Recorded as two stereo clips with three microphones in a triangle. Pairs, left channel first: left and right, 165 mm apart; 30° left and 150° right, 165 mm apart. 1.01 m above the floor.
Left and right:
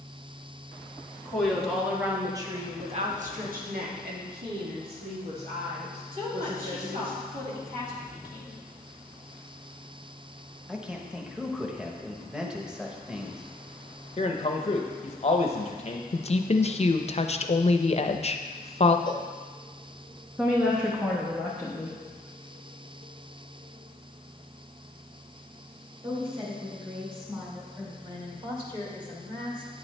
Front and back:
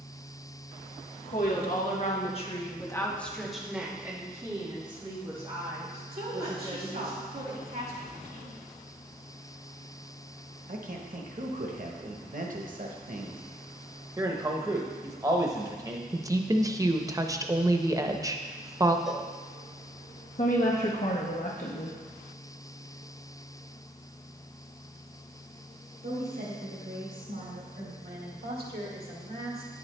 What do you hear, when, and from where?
1.2 s a woman speaking: 10° left, 1.8 m; by 7.1 s 100° right, 4 m
6.1 s a woman speaking: 125° right, 2.5 m
10.7 s a man speaking: 175° right, 1.1 m
14.2 s a man speaking: 145° left, 0.6 m
16.1 s a woman speaking: 140° left, 0.6 m
19.1 s a cowbell: 125° left, 0.7 m
20.4 s a woman speaking: 10° right, 1.2 m
26.0 s a woman speaking: 150° right, 3.5 m
28.0 s a woman speaking: 150° right, 1.9 m